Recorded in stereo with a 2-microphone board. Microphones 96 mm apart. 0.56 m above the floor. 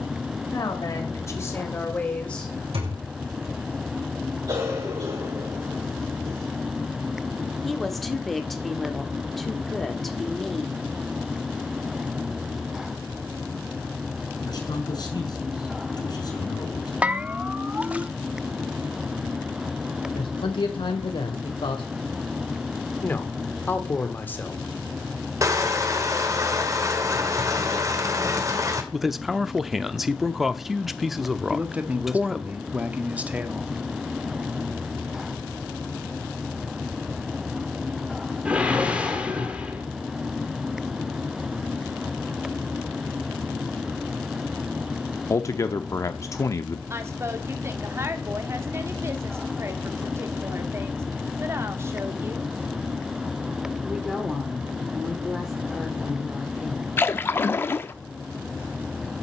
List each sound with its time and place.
0.5 s a woman speaking: 45° left (ahead or behind), 3 m; by 2.5 s 10° left (ahead or behind), 2.5 m
2.7 s a thud: 85° right, 6.5 m
4.5 s a cough: 50° right (ahead or behind), 2.5 m
7.7 s a woman speaking: centre (ahead or behind), 1.7 m
14.5 s a man speaking: 45° left (ahead or behind), 5 m
17.0 s a bell: 15° right (ahead or behind), 0.6 m
20.1 s a man speaking: 60° left (ahead or behind), 1.8 m
23.0 s a man speaking: 20° left (ahead or behind), 1.7 m
25.4 s crushing: 35° right (ahead or behind), 1.7 m
28.9 s a man speaking: centre (ahead or behind), 0.8 m
31.5 s a man speaking: 15° right (ahead or behind), 1.2 m
38.5 s a whoosh: 15° right (ahead or behind), 2.5 m
45.3 s a man speaking: 35° left (ahead or behind), 0.8 m
46.9 s a woman speaking: 30° right (ahead or behind), 1.5 m
53.8 s a woman speaking: 5° right (ahead or behind), 1.8 m
57.0 s a splash: 25° left (ahead or behind), 0.8 m